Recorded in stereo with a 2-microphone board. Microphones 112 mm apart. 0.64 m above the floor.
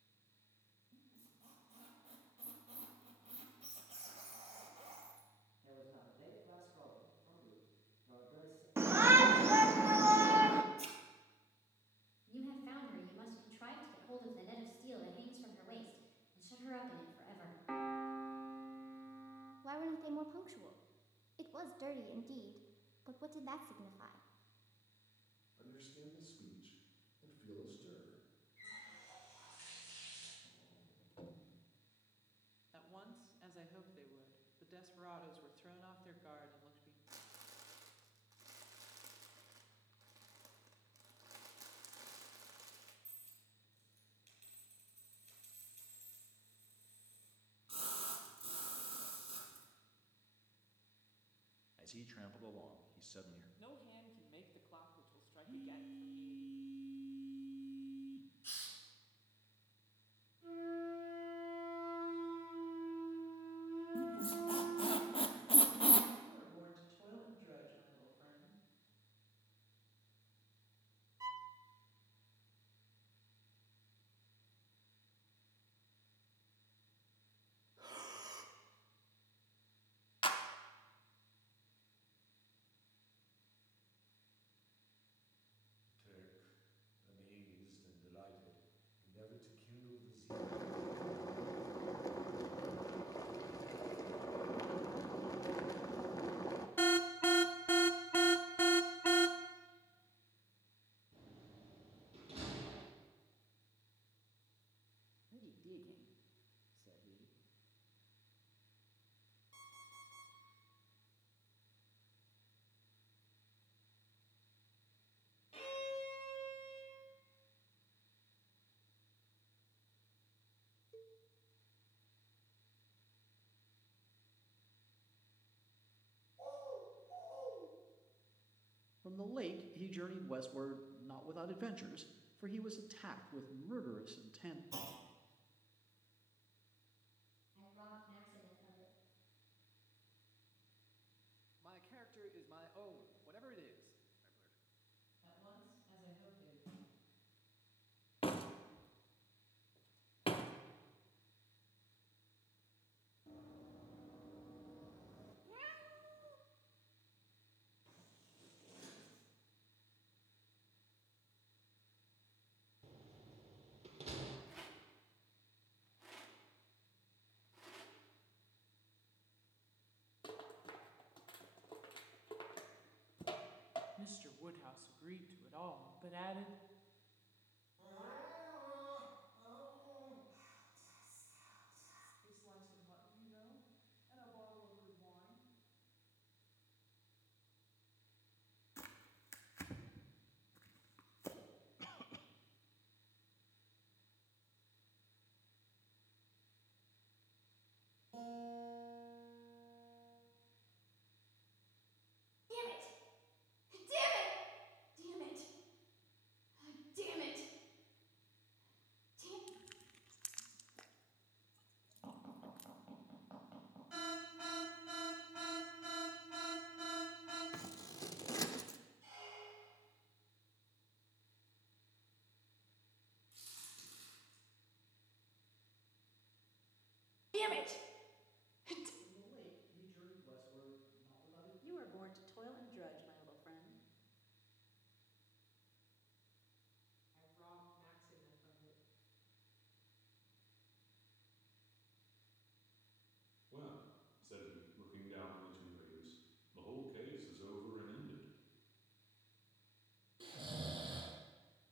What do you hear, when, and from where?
0.9 s a squeak: 75° right (ahead or behind), 1.8 m
5.6 s a man speaking: 75° right (ahead or behind), 5.5 m
8.8 s a shout: 20° right (ahead or behind), 0.6 m
10.8 s a thud: 75° right (ahead or behind), 1.7 m
12.3 s a woman speaking: 25° left (ahead or behind), 3 m
17.7 s a piano: 5° left (ahead or behind), 1.2 m
19.6 s a woman speaking: 30° right (ahead or behind), 0.8 m
25.6 s a man speaking: 50° left (ahead or behind), 2.5 m
28.6 s a running tap: 15° left (ahead or behind), 5.5 m
30.4 s a sliding door: 55° left (ahead or behind), 0.5 m
32.7 s a woman speaking: 5° right (ahead or behind), 1.3 m
37.1 s crumpling: 30° right (ahead or behind), 1.0 m
43.0 s a dropped coin: 85° right, 4 m
47.7 s a splash: 60° right (ahead or behind), 1.9 m
51.8 s a man speaking: 5° left (ahead or behind), 0.9 m
53.6 s a woman speaking: 50° left (ahead or behind), 1.0 m
55.5 s a phone buzzing: 10° right (ahead or behind), 1.0 m
58.4 s a hiss: 20° left (ahead or behind), 1.6 m
60.4 s a flute: 35° right (ahead or behind), 5 m
64.0 s a squeak: 55° left (ahead or behind), 0.7 m
66.2 s a woman speaking: 30° right (ahead or behind), 3 m
71.2 s a violin: 30° right (ahead or behind), 0.5 m
77.8 s breathing: 35° right (ahead or behind), 0.8 m
80.2 s a clap: 50° left (ahead or behind), 0.8 m
85.9 s a man speaking: 5° left (ahead or behind), 3 m
90.3 s boiling: 30° left (ahead or behind), 0.6 m
96.8 s an alarm: 20° left (ahead or behind), 0.5 m
101.1 s a door slam: 65° right (ahead or behind), 4 m
105.3 s a man speaking: 35° right (ahead or behind), 1.0 m
109.5 s an alarm clock: 45° left (ahead or behind), 4 m
115.5 s a violin: 75° left (ahead or behind), 2.5 m
120.9 s a cowbell: 30° left (ahead or behind), 0.9 m
126.4 s a bird: 20° left (ahead or behind), 6.5 m
129.0 s a man speaking: 10° right (ahead or behind), 0.7 m
134.7 s a clunk: 30° right (ahead or behind), 0.7 m
137.6 s a woman speaking: 80° right, 4 m
141.6 s a man speaking: 15° right (ahead or behind), 0.8 m
145.2 s a woman speaking: 50° right (ahead or behind), 5.5 m
146.7 s a snare drum: 25° left (ahead or behind), 5 m
148.2 s a door slam: 55° left (ahead or behind), 0.7 m
153.3 s running footsteps: 75° left (ahead or behind), 1.9 m; by 155.3 s 25° left (ahead or behind), 1.8 m
155.4 s a cat meowing: 60° right (ahead or behind), 0.6 m
157.8 s scissors: 40° left (ahead or behind), 6 m
162.8 s a door slam: 75° right (ahead or behind), 1.1 m
164.5 s a rattle: centre (ahead or behind), 1.3 m
170.2 s a rattle: 45° left (ahead or behind), 0.8 m
174.0 s a woman speaking: 20° right (ahead or behind), 0.8 m
177.8 s crying: 70° right (ahead or behind), 4.5 m
180.3 s whispering: 25° right (ahead or behind), 1.2 m
182.2 s a woman speaking: 10° left (ahead or behind), 3.5 m
188.8 s tearing paper: 25° left (ahead or behind), 0.8 m
191.8 s a cough: 30° left (ahead or behind), 0.6 m
198.1 s a guitar: 60° right (ahead or behind), 3 m
202.5 s a shout: 25° right (ahead or behind), 2.5 m
209.5 s crushing: 10° left (ahead or behind), 0.6 m
212.0 s tapping: 15° right (ahead or behind), 3 m
213.9 s an alarm: 5° right (ahead or behind), 5.5 m
217.5 s scissors: 30° left (ahead or behind), 0.5 m
219.0 s a squeak: 25° right (ahead or behind), 3.5 m
223.3 s a crack: 60° right (ahead or behind), 4 m
227.3 s a shout: 5° left (ahead or behind), 1.4 m
229.0 s a man speaking: 25° left (ahead or behind), 3 m
231.6 s a woman speaking: 30° left (ahead or behind), 1.3 m
237.1 s a woman speaking: 20° left (ahead or behind), 4.5 m
243.5 s a man speaking: 70° right (ahead or behind), 2.5 m
250.2 s snoring: 50° right (ahead or behind), 1.8 m